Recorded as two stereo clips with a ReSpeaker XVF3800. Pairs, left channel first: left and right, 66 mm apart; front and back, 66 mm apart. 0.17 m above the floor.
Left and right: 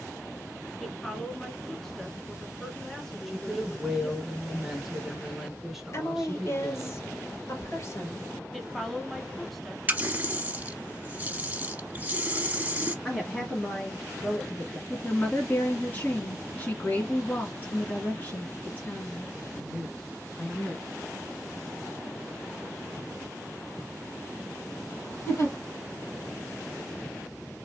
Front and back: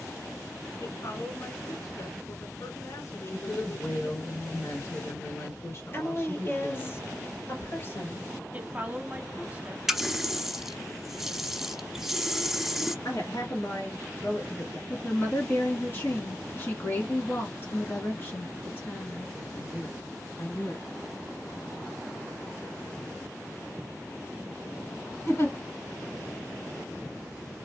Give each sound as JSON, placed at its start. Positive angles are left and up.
{"t": 0.8, "sound": "a woman speaking", "azimuth_deg": 10, "distance_m": 1.6}
{"t": 3.3, "sound": "a woman speaking", "azimuth_deg": -5, "distance_m": 1.7}
{"t": 5.9, "sound": "a woman speaking", "azimuth_deg": 50, "distance_m": 3.0}
{"t": 8.5, "sound": "a woman speaking", "azimuth_deg": 175, "distance_m": 1.2}
{"t": 9.9, "sound": "a running tap", "azimuth_deg": -105, "distance_m": 0.7}
{"t": 13.1, "sound": "a woman speaking", "azimuth_deg": 20, "distance_m": 1.9}
{"t": 14.9, "sound": "a woman speaking", "azimuth_deg": 40, "distance_m": 2.0}
{"t": 19.5, "sound": "a man speaking", "azimuth_deg": 25, "distance_m": 1.2}
{"t": 25.3, "sound": "a giggle", "azimuth_deg": 45, "distance_m": 3.0}